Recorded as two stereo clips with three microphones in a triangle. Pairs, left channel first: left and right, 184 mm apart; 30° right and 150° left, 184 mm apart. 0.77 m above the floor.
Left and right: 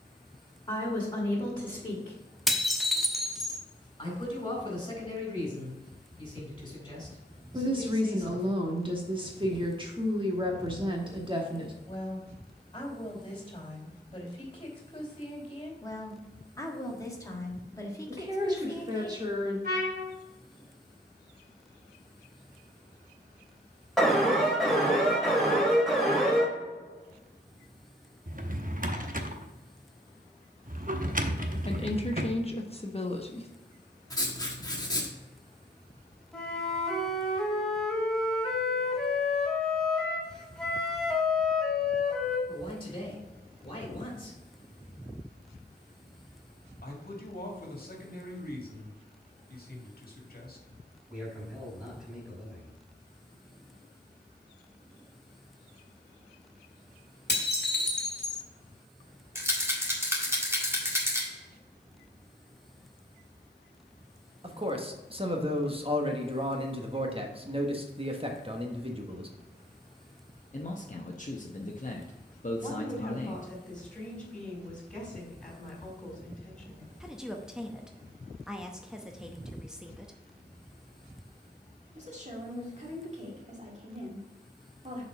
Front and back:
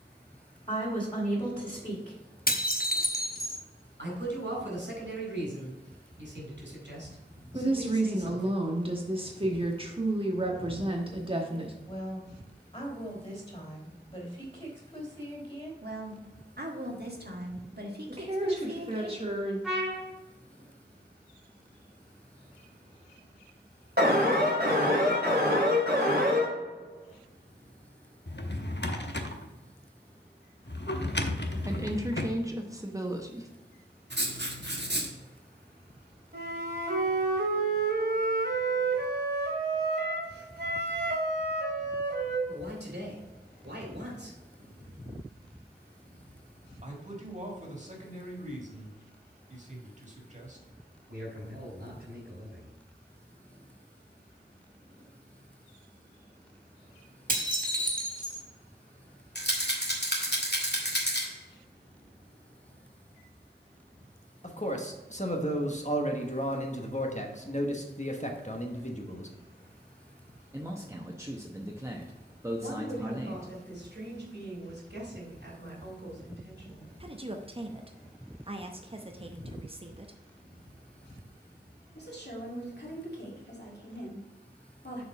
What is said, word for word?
I was unable to speak. I put you off with a secondary reason, you seemed to suggest. For this reason alone, does this figure truly represent a definite? Well, I will this time, but if he kicks pussy again? Well, I will this time, but if he kicks pussy again? Fetcher. An interchange of civility. With a secondary reason, you seemed to suggest. We are compelled not to make a living. Of course, some of those already drawn into the vortex noticed the effect on individuals. In Moscow, a truce had been declared. Both sides parlayed. I thought that this strange being was guessing at my uncle's intention. How did you obtain it? I asked, hesitating to receive it. Missus Sherwin was cutting the cake as I came in. While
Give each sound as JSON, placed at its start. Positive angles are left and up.
{"t": 0.7, "sound": "a woman speaking", "azimuth_deg": 25, "distance_m": 2.0}
{"t": 2.5, "sound": "dishes clattering", "azimuth_deg": 0, "distance_m": 1.0}
{"t": 4.0, "sound": "a man speaking", "azimuth_deg": 155, "distance_m": 4.0}
{"t": 7.5, "sound": "a woman speaking", "azimuth_deg": -150, "distance_m": 1.1}
{"t": 11.9, "sound": "a woman speaking", "azimuth_deg": 25, "distance_m": 2.5}
{"t": 15.8, "sound": "a woman speaking", "azimuth_deg": 160, "distance_m": 1.5}
{"t": 18.1, "sound": "a woman speaking", "azimuth_deg": -155, "distance_m": 2.5}
{"t": 19.6, "sound": "a trumpet", "azimuth_deg": -125, "distance_m": 2.5}
{"t": 24.0, "sound": "an alarm", "azimuth_deg": 180, "distance_m": 2.5}
{"t": 28.3, "sound": "a drawer", "azimuth_deg": -45, "distance_m": 0.8}
{"t": 31.6, "sound": "a woman speaking", "azimuth_deg": 95, "distance_m": 1.0}
{"t": 34.1, "sound": "writing", "azimuth_deg": 155, "distance_m": 1.3}
{"t": 36.3, "sound": "a flute", "azimuth_deg": 175, "distance_m": 1.7}
{"t": 42.5, "sound": "a man speaking", "azimuth_deg": 150, "distance_m": 2.5}
{"t": 46.8, "sound": "a man speaking", "azimuth_deg": 110, "distance_m": 1.8}
{"t": 51.1, "sound": "a man speaking", "azimuth_deg": -175, "distance_m": 3.5}
{"t": 57.3, "sound": "dishes clattering", "azimuth_deg": 110, "distance_m": 1.2}
{"t": 59.4, "sound": "a rattle", "azimuth_deg": -15, "distance_m": 1.8}
{"t": 64.4, "sound": "a man speaking", "azimuth_deg": -50, "distance_m": 1.2}
{"t": 70.5, "sound": "a man speaking", "azimuth_deg": 80, "distance_m": 0.8}
{"t": 72.6, "sound": "a woman speaking", "azimuth_deg": 175, "distance_m": 3.5}
{"t": 77.0, "sound": "a woman speaking", "azimuth_deg": -175, "distance_m": 0.7}
{"t": 82.0, "sound": "a woman speaking", "azimuth_deg": -40, "distance_m": 2.5}